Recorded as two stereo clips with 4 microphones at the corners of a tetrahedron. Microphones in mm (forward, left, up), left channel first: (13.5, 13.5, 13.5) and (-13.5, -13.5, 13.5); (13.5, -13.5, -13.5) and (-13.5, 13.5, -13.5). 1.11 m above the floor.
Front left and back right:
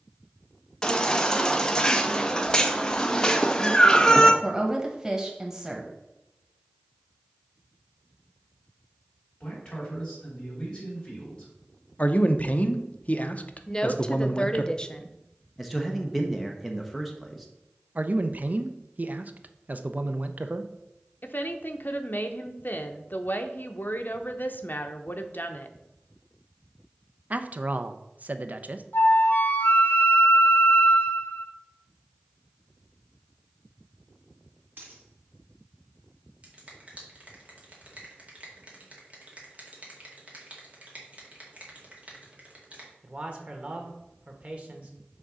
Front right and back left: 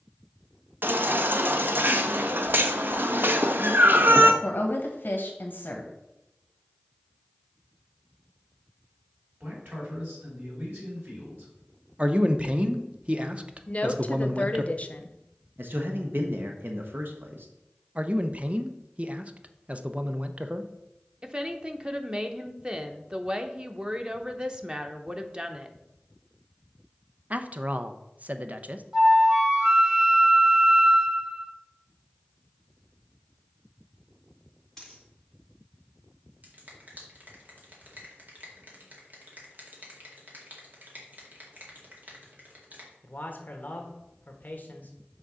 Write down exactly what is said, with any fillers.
Pour over the fish and serve. Are you in pain? He asked, as Note the to the woman third wiped her. edition. Are you in pain? He asked, as the woman went to her. If anything could have made him thin, the way he worried over this matter would have done it. After all, said the Duchess, It was her love, her patience,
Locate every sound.
0.8 s a baby crying: 115° left, 0.7 m
4.4 s a woman speaking: 60° right, 1.2 m
9.4 s a man speaking: 115° left, 4 m
12.0 s a man speaking: 85° left, 0.7 m
13.7 s a woman speaking: 15° right, 0.6 m
15.6 s a man speaking: 135° left, 0.8 m
17.9 s a man speaking: 175° right, 0.5 m
21.2 s a woman speaking: 70° left, 0.7 m
27.3 s a man speaking: straight behind, 0.6 m
28.9 s a flute: 65° left, 1.2 m
34.8 s a dropped coin: 125° right, 2.5 m
36.4 s a finger snap: 170° left, 2.0 m
43.0 s a man speaking: 85° right, 1.4 m